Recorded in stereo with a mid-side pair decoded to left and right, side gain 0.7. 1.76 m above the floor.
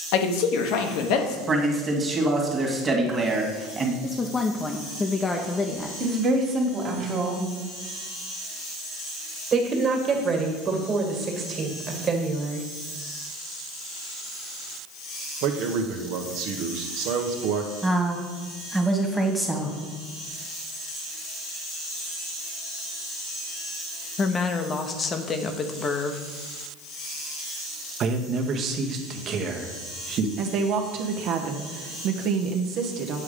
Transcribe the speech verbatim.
I can see you're trying to invent. For an instant, she lost their steady glare, and... This was one point, with regard to Lydia. It was very simple, after all. They could not get ready before the sixteenth of February. Like everything about the Cedars, Silas Black... Uh, I was afraid so. Her manner lost something of its verve. I had never ceased to care. She... As they walked to the cabin, McLean insisted on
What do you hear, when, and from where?
0.1 s a man speaking: 70° left, 1.2 m
1.5 s a man speaking: 20° right, 1.9 m
4.0 s a woman speaking: 20° left, 0.8 m
6.0 s a woman speaking: 45° right, 2.0 m
9.5 s a woman speaking: 35° right, 2.0 m
15.4 s a man speaking: 70° right, 1.1 m
17.8 s a woman speaking: straight ahead, 1.5 m
24.2 s a woman speaking: 30° left, 0.9 m
28.0 s a man speaking: 45° right, 1.3 m
30.4 s a woman speaking: 55° right, 1.0 m